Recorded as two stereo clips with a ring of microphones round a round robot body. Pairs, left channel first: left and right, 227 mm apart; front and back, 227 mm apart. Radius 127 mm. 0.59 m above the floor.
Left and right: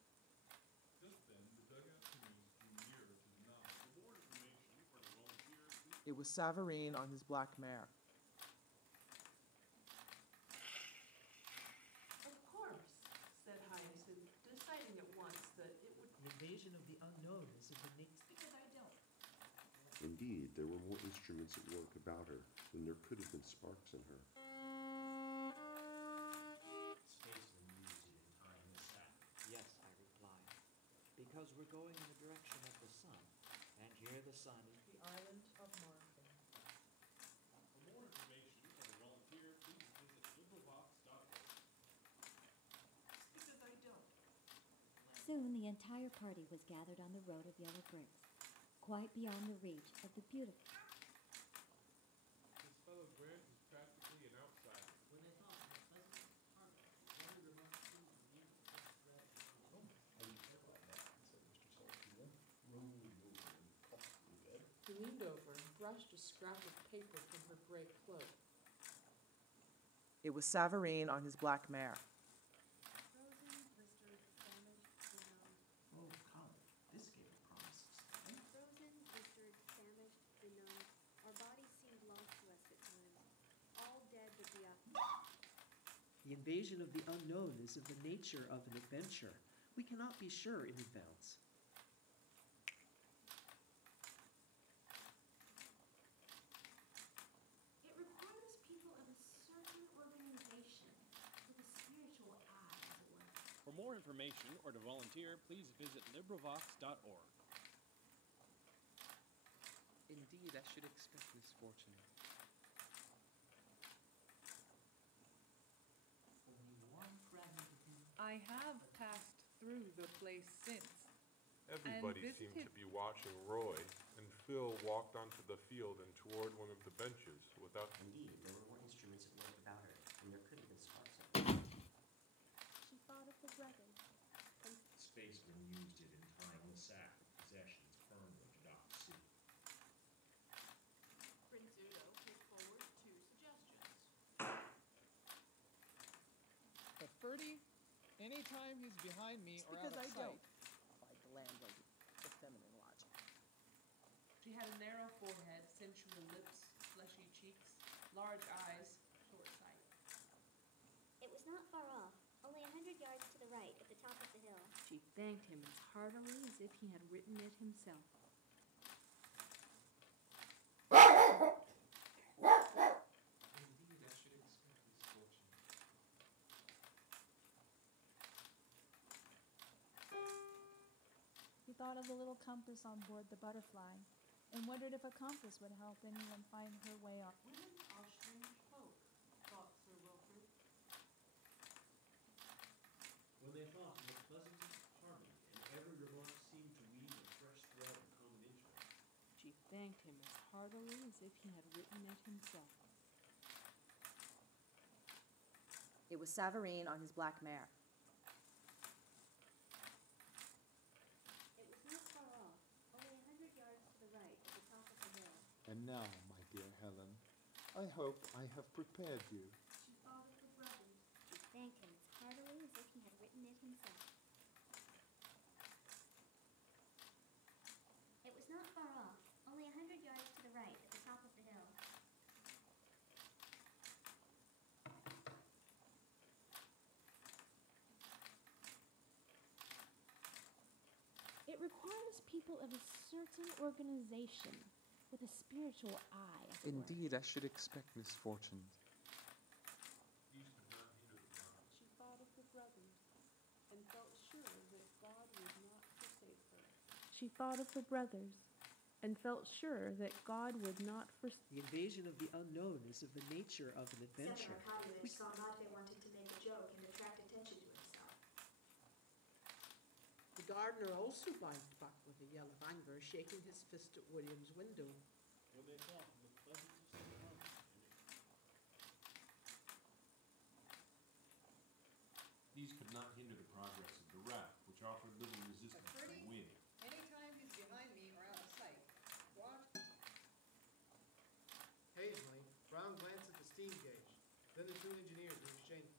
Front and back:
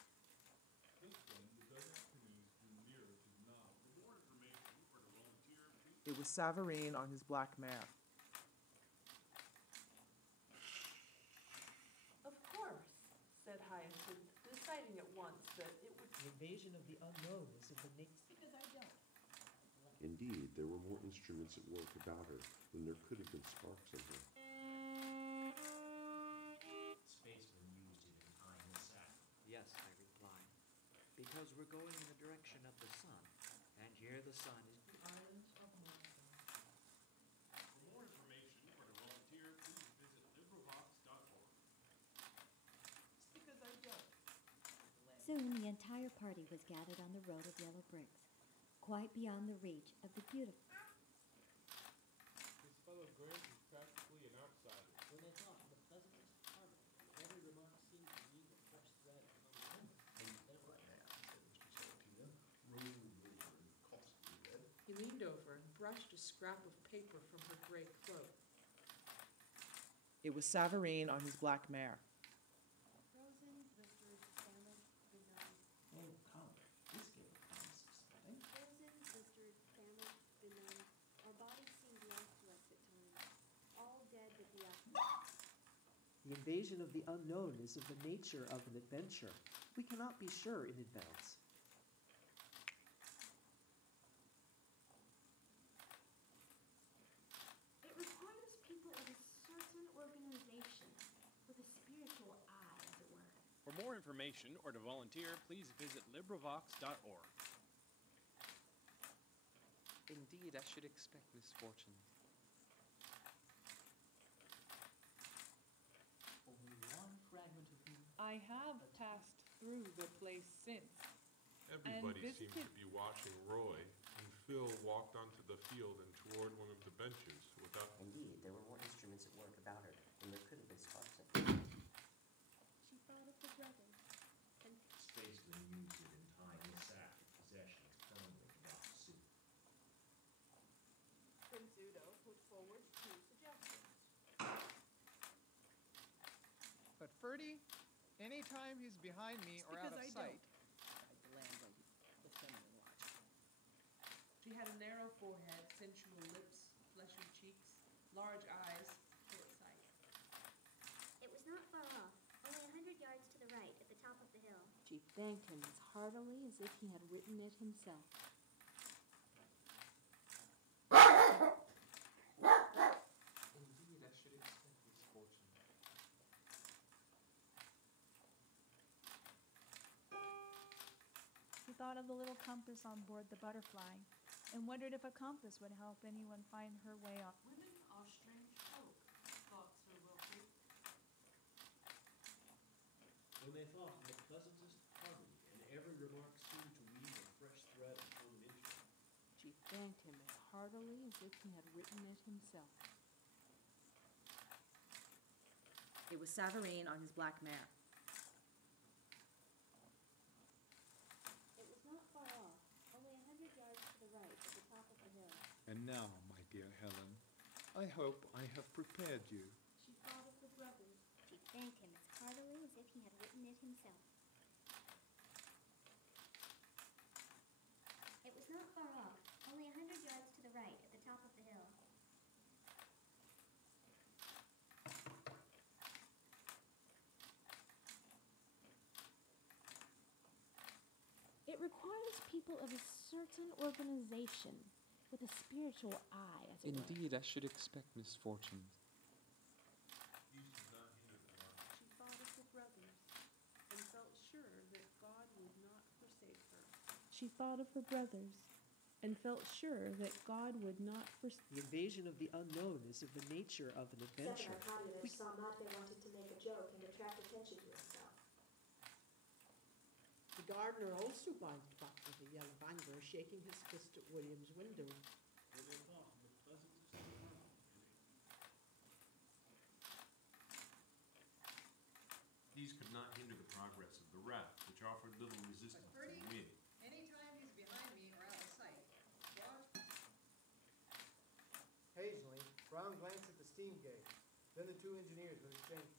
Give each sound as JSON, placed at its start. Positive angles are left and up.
{"t": 1.0, "sound": "a man speaking", "azimuth_deg": 130, "distance_m": 8.5}
{"t": 3.8, "sound": "a man speaking", "azimuth_deg": 5, "distance_m": 5.5}
{"t": 6.1, "sound": "a woman speaking", "azimuth_deg": 55, "distance_m": 0.6}
{"t": 10.5, "sound": "laughter", "azimuth_deg": 175, "distance_m": 4.0}
{"t": 12.2, "sound": "a woman speaking", "azimuth_deg": -95, "distance_m": 4.5}
{"t": 16.2, "sound": "a man speaking", "azimuth_deg": 65, "distance_m": 2.5}
{"t": 18.2, "sound": "a woman speaking", "azimuth_deg": 70, "distance_m": 4.0}
{"t": 20.0, "sound": "a man speaking", "azimuth_deg": 130, "distance_m": 1.1}
{"t": 24.4, "sound": "a violin", "azimuth_deg": 145, "distance_m": 0.6}
{"t": 27.1, "sound": "a man speaking", "azimuth_deg": 45, "distance_m": 7.0}
{"t": 29.4, "sound": "a man speaking", "azimuth_deg": -30, "distance_m": 2.0}
{"t": 34.9, "sound": "a woman speaking", "azimuth_deg": 180, "distance_m": 3.5}
{"t": 37.7, "sound": "a man speaking", "azimuth_deg": 25, "distance_m": 4.5}
{"t": 43.2, "sound": "a woman speaking", "azimuth_deg": 90, "distance_m": 5.0}
{"t": 45.2, "sound": "a woman speaking", "azimuth_deg": 45, "distance_m": 0.8}
{"t": 50.7, "sound": "a child speaking", "azimuth_deg": -75, "distance_m": 2.0}
{"t": 52.6, "sound": "a man speaking", "azimuth_deg": -120, "distance_m": 2.5}
{"t": 55.1, "sound": "a man speaking", "azimuth_deg": -65, "distance_m": 8.5}
{"t": 59.7, "sound": "a man speaking", "azimuth_deg": 30, "distance_m": 3.5}
{"t": 64.9, "sound": "a woman speaking", "azimuth_deg": -25, "distance_m": 2.5}
{"t": 70.2, "sound": "a woman speaking", "azimuth_deg": -160, "distance_m": 0.7}
{"t": 73.1, "sound": "a woman speaking", "azimuth_deg": -125, "distance_m": 4.0}
{"t": 75.9, "sound": "a woman speaking", "azimuth_deg": 65, "distance_m": 4.0}
{"t": 78.5, "sound": "a woman speaking", "azimuth_deg": 130, "distance_m": 2.0}
{"t": 84.9, "sound": "a scream", "azimuth_deg": -40, "distance_m": 4.0}
{"t": 86.2, "sound": "a man speaking", "azimuth_deg": 75, "distance_m": 1.1}
{"t": 92.7, "sound": "a finger snap", "azimuth_deg": 80, "distance_m": 0.9}
{"t": 97.8, "sound": "a woman speaking", "azimuth_deg": -85, "distance_m": 6.0}
{"t": 103.7, "sound": "a man speaking", "azimuth_deg": -90, "distance_m": 0.7}
{"t": 110.1, "sound": "a man speaking", "azimuth_deg": -95, "distance_m": 1.0}
{"t": 116.5, "sound": "a man speaking", "azimuth_deg": -70, "distance_m": 5.0}
{"t": 118.2, "sound": "a woman speaking", "azimuth_deg": -125, "distance_m": 1.2}
{"t": 121.7, "sound": "a man speaking", "azimuth_deg": 170, "distance_m": 1.8}
{"t": 128.0, "sound": "a man speaking", "azimuth_deg": -75, "distance_m": 4.5}
{"t": 131.3, "sound": "a thud", "azimuth_deg": 145, "distance_m": 0.6}
{"t": 132.8, "sound": "a woman speaking", "azimuth_deg": 155, "distance_m": 1.5}
{"t": 135.0, "sound": "a man speaking", "azimuth_deg": 135, "distance_m": 8.5}
{"t": 141.5, "sound": "a woman speaking", "azimuth_deg": 80, "distance_m": 2.5}
{"t": 144.4, "sound": "a gunshot", "azimuth_deg": 170, "distance_m": 2.0}
{"t": 147.0, "sound": "a woman speaking", "azimuth_deg": 85, "distance_m": 0.6}
{"t": 149.6, "sound": "a woman speaking", "azimuth_deg": 160, "distance_m": 0.9}
{"t": 154.4, "sound": "a woman speaking", "azimuth_deg": -135, "distance_m": 4.5}
{"t": 161.2, "sound": "a woman speaking", "azimuth_deg": -150, "distance_m": 2.5}
{"t": 164.9, "sound": "a woman speaking", "azimuth_deg": -115, "distance_m": 1.1}
{"t": 170.9, "sound": "a dog barking", "azimuth_deg": -150, "distance_m": 0.8}
{"t": 173.5, "sound": "a man speaking", "azimuth_deg": -75, "distance_m": 6.0}
{"t": 180.1, "sound": "a piano", "azimuth_deg": 130, "distance_m": 5.5}
{"t": 181.7, "sound": "a woman speaking", "azimuth_deg": 80, "distance_m": 0.7}
{"t": 187.4, "sound": "a woman speaking", "azimuth_deg": -5, "distance_m": 5.5}
{"t": 193.4, "sound": "a man speaking", "azimuth_deg": -45, "distance_m": 9.0}
{"t": 199.4, "sound": "a woman speaking", "azimuth_deg": 55, "distance_m": 0.9}
{"t": 206.1, "sound": "a woman speaking", "azimuth_deg": -165, "distance_m": 1.0}
{"t": 211.6, "sound": "a woman speaking", "azimuth_deg": -125, "distance_m": 2.0}
{"t": 215.7, "sound": "a man speaking", "azimuth_deg": 20, "distance_m": 1.0}
{"t": 219.8, "sound": "a woman speaking", "azimuth_deg": -65, "distance_m": 6.5}
{"t": 221.3, "sound": "a woman speaking", "azimuth_deg": -45, "distance_m": 1.6}
{"t": 228.2, "sound": "a woman speaking", "azimuth_deg": -130, "distance_m": 5.0}
{"t": 234.8, "sound": "knocking", "azimuth_deg": 50, "distance_m": 2.5}
{"t": 241.5, "sound": "a woman speaking", "azimuth_deg": -45, "distance_m": 0.7}
{"t": 246.7, "sound": "a man speaking", "azimuth_deg": 145, "distance_m": 0.6}
{"t": 250.3, "sound": "a man speaking", "azimuth_deg": 55, "distance_m": 9.5}
{"t": 251.7, "sound": "a woman speaking", "azimuth_deg": 30, "distance_m": 1.8}
{"t": 257.1, "sound": "a woman speaking", "azimuth_deg": 165, "distance_m": 0.7}
{"t": 261.5, "sound": "a man speaking", "azimuth_deg": 50, "distance_m": 0.9}
{"t": 264.2, "sound": "a woman speaking", "azimuth_deg": 75, "distance_m": 8.5}
{"t": 270.4, "sound": "a woman speaking", "azimuth_deg": 125, "distance_m": 2.0}
{"t": 275.5, "sound": "a man speaking", "azimuth_deg": -150, "distance_m": 8.0}
{"t": 276.9, "sound": "an explosion", "azimuth_deg": -135, "distance_m": 6.5}
{"t": 282.5, "sound": "a man speaking", "azimuth_deg": -20, "distance_m": 3.5}
{"t": 285.7, "sound": "a woman speaking", "azimuth_deg": -145, "distance_m": 10.0}
{"t": 289.8, "sound": "a guitar", "azimuth_deg": 165, "distance_m": 3.0}
{"t": 291.9, "sound": "a man speaking", "azimuth_deg": 105, "distance_m": 3.0}